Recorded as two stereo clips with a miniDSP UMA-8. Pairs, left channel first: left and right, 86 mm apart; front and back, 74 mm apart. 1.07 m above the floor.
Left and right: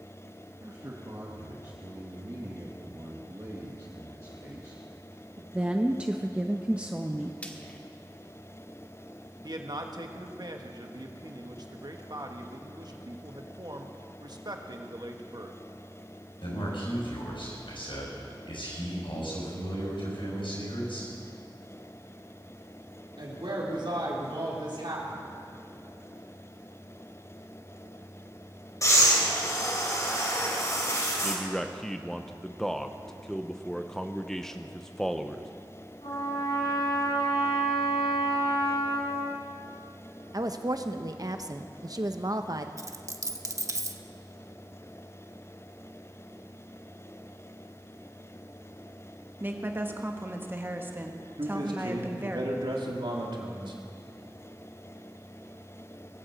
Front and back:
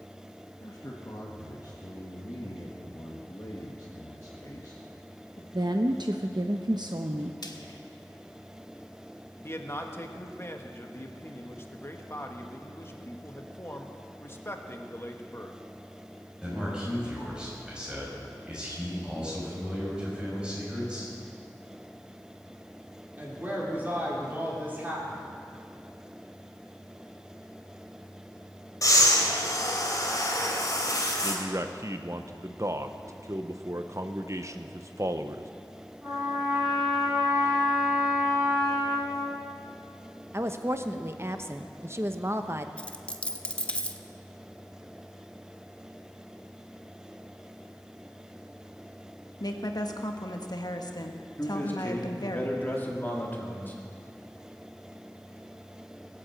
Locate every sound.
0.6 s a man speaking: 45° right, 1.8 m
5.5 s a woman speaking: 165° right, 0.8 m
7.4 s frying: 15° left, 1.4 m
9.4 s a man speaking: 55° right, 1.4 m
16.4 s a man speaking: 100° left, 6.5 m
23.2 s a woman speaking: 115° right, 3.5 m
28.8 s breathing: 40° left, 3 m
31.2 s a man speaking: 170° left, 0.7 m
36.0 s a trumpet: 100° left, 7 m
40.3 s a woman speaking: 130° right, 0.9 m
42.8 s a dropped coin: 65° right, 0.8 m
49.4 s a woman speaking: 25° right, 1.4 m
51.4 s a man speaking: 65° right, 2 m